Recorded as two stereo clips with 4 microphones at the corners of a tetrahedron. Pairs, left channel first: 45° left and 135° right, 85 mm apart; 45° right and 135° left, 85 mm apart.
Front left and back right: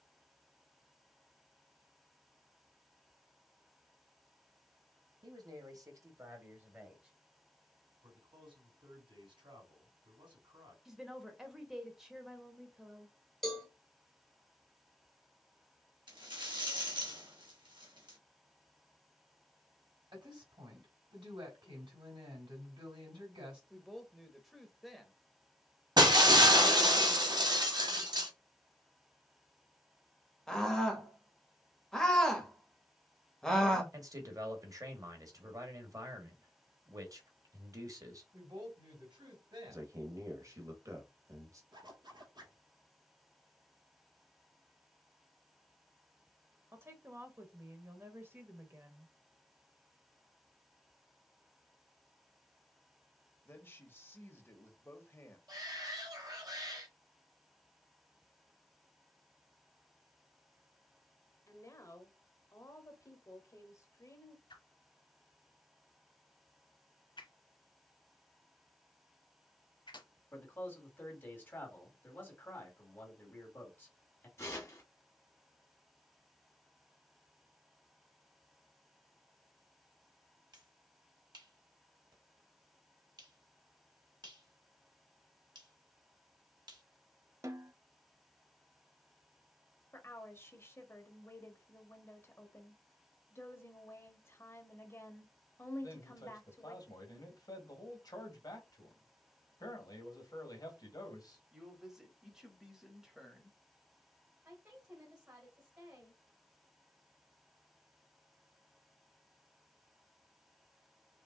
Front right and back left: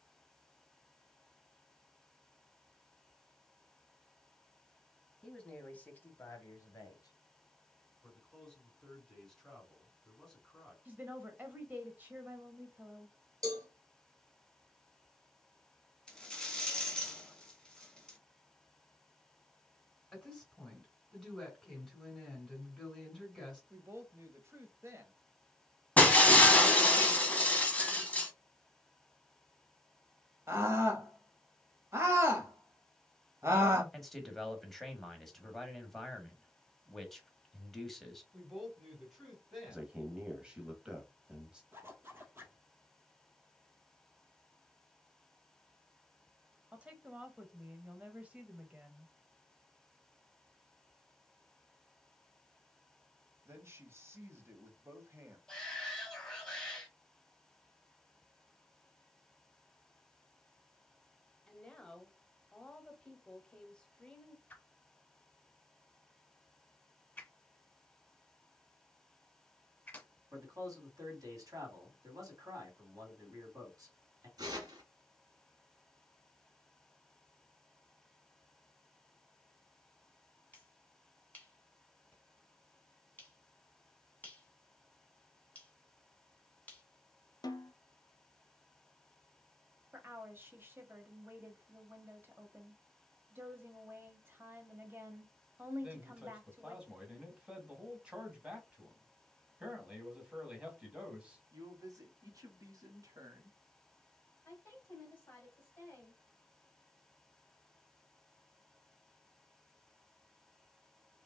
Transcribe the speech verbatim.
He was nearly sixty-five years of age. For the close of the third day's travel, there was a cry. She's been over every day to cheer my lonely pillow. At this point, the duet came to an end, and Billy and her guest... We both knew the truth then. Ah! Ah! Ah! And to develop and train mind is to provide an environment which induces. We both knew the truth then. As I came near, she looked up and... I'll take them off with me and you'll never see them again. Then she seized it with both hands. And now, all the people came streaming. For the close of the third day's travel, there was a cry from one of the rear boats. For hours she shivered and waited for the window to open, dozing away time and again, only then to come back to Then he touched the plasmoid wait. And it fed the whole charge back to him. Apparently it was a fairly hefty dose. You will visit each of these in turn. I thanked him and decided to stay.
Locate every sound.
5.2 s a man speaking: 125° right, 1.4 m; by 7.2 s 60° right, 1.2 m
8.0 s a man speaking: 130° right, 2.5 m
10.8 s a woman speaking: 145° left, 0.9 m
13.4 s a cowbell: 130° left, 1.7 m
16.1 s a rattle: 130° right, 1.9 m
20.1 s a woman speaking: 130° right, 2.5 m
23.7 s a woman speaking: 135° left, 1.0 m
26.0 s breaking glass: 115° right, 1.1 m
30.5 s a scream: 125° left, 1.3 m
33.9 s a man speaking: 135° right, 1.2 m
38.3 s a woman speaking: 135° right, 3 m
39.7 s a man speaking: 155° right, 1.1 m
41.7 s a zipper: 160° right, 1.2 m
46.7 s a woman speaking: 165° right, 1.0 m
53.5 s a man speaking: 95° left, 1.2 m
55.5 s a shout: 125° right, 1.4 m
61.5 s a woman speaking: 30° left, 1.0 m
64.5 s a whoosh: 25° left, 0.9 m
70.3 s a man speaking: 105° left, 1.9 m
74.4 s tearing paper: 100° left, 1.7 m
80.5 s a finger snap: 115° right, 1.9 m
87.4 s a snare drum: 85° right, 0.6 m
89.9 s a woman speaking: 90° left, 1.1 m
95.8 s a man speaking: 60° left, 1.7 m
101.5 s a man speaking: 145° left, 1.3 m
104.5 s a woman speaking: 95° right, 1.7 m